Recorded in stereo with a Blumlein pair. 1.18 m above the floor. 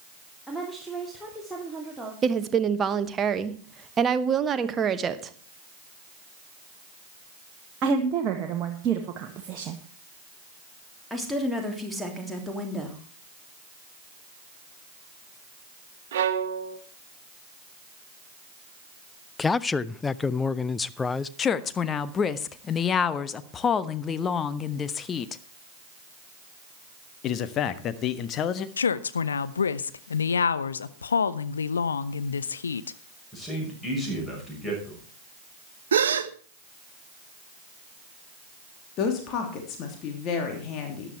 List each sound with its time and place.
0.5 s a woman speaking: 5° right, 2.5 m
2.2 s a woman speaking: 20° right, 1.2 m
7.8 s a woman speaking: 30° right, 1.6 m
11.1 s a woman speaking: straight ahead, 3 m
16.1 s a violin: 55° right, 1.6 m
19.4 s a man speaking: 15° left, 0.6 m
21.4 s a woman speaking: 25° left, 0.9 m
27.2 s a man speaking: 30° left, 1.2 m
28.8 s a woman speaking: 70° left, 0.8 m
33.3 s a man speaking: 15° left, 6.5 m
35.9 s a gasp: 65° right, 0.9 m
39.0 s a woman speaking: 35° left, 3 m